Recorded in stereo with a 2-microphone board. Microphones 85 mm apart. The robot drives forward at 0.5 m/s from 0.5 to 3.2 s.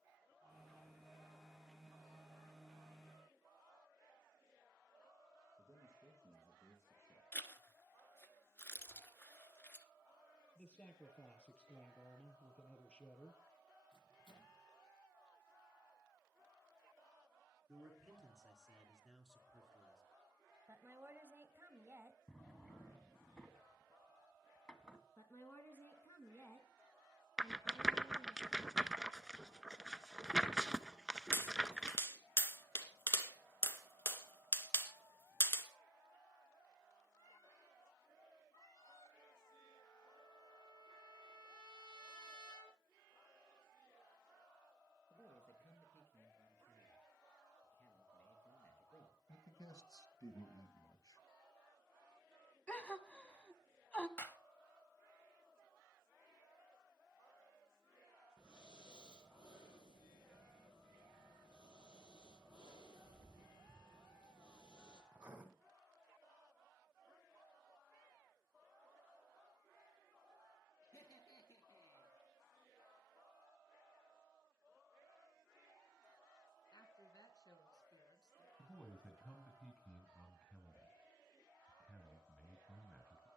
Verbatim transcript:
The sacrifice, exclaimed Arnie with another shudder. Your repentance, I said, is now superfluous. But my orders ain't come yet. But my orders ain't come yet. But the guests didn't eat much. After that show of spirits, the boys had come to Peking on Camel. The camels made their magic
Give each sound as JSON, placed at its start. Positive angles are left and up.
{"t": 5.6, "sound": "a man speaking", "side_deg": 35, "distance_m": 3.0}
{"t": 7.3, "sound": "a zipper", "side_deg": 25, "distance_m": 1.1}
{"t": 10.6, "sound": "a man speaking", "side_deg": 15, "distance_m": 5.5}
{"t": 13.9, "sound": "a microwave", "side_deg": 85, "distance_m": 7.5}
{"t": 17.7, "sound": "a man speaking", "side_deg": 0, "distance_m": 4.5}
{"t": 20.7, "sound": "a woman speaking", "side_deg": -25, "distance_m": 1.2}
{"t": 22.3, "sound": "a drawer", "side_deg": 5, "distance_m": 1.5}
{"t": 25.2, "sound": "a woman speaking", "side_deg": 25, "distance_m": 3.0}
{"t": 27.4, "sound": "a rattle", "side_deg": 0, "distance_m": 0.6}
{"t": 31.3, "sound": "a pop", "side_deg": 30, "distance_m": 2.5}
{"t": 37.1, "sound": "a cat meowing", "side_deg": 40, "distance_m": 2.0}
{"t": 39.2, "sound": "a trumpet", "side_deg": 55, "distance_m": 5.5}
{"t": 45.1, "sound": "a man speaking", "side_deg": 25, "distance_m": 4.5}
{"t": 49.3, "sound": "a man speaking", "side_deg": 45, "distance_m": 1.9}
{"t": 52.7, "sound": "a gasp", "side_deg": 15, "distance_m": 1.1}
{"t": 54.2, "sound": "a clap", "side_deg": 25, "distance_m": 1.0}
{"t": 58.4, "sound": "breathing", "side_deg": 85, "distance_m": 7.0}
{"t": 65.1, "sound": "writing", "side_deg": -15, "distance_m": 3.0}
{"t": 70.8, "sound": "laughter", "side_deg": 45, "distance_m": 6.0}
{"t": 76.7, "sound": "a woman speaking", "side_deg": 45, "distance_m": 3.5}
{"t": 78.6, "sound": "a man speaking", "side_deg": 10, "distance_m": 2.5}